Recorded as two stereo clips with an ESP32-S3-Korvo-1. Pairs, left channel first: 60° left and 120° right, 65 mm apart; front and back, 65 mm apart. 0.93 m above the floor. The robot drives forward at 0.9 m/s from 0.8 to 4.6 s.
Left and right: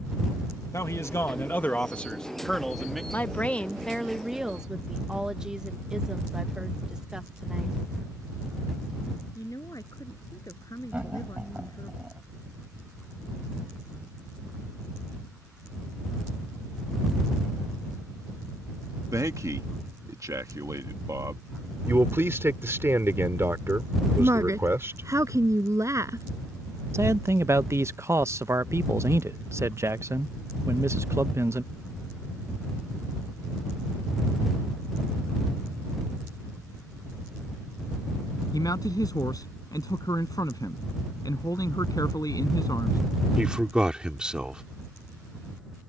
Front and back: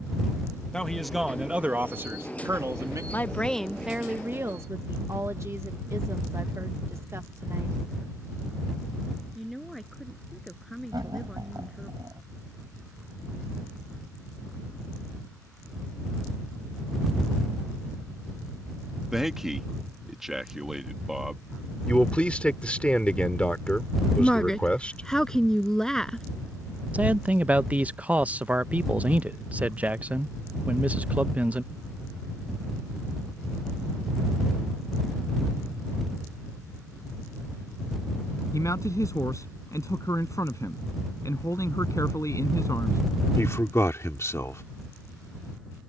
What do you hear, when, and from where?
0.7 s a man speaking: 75° left; by 3.0 s 150° left
3.1 s a woman speaking: 25° left; by 7.8 s 165° left
9.3 s a woman speaking: 90° left
10.9 s laughter: 170° left
19.1 s a man speaking: 95° right
21.9 s a man speaking: 70° right
24.2 s a woman speaking: 80° right
26.9 s a man speaking: 120° right
38.5 s a man speaking: 35° left
43.4 s a man speaking: 45° right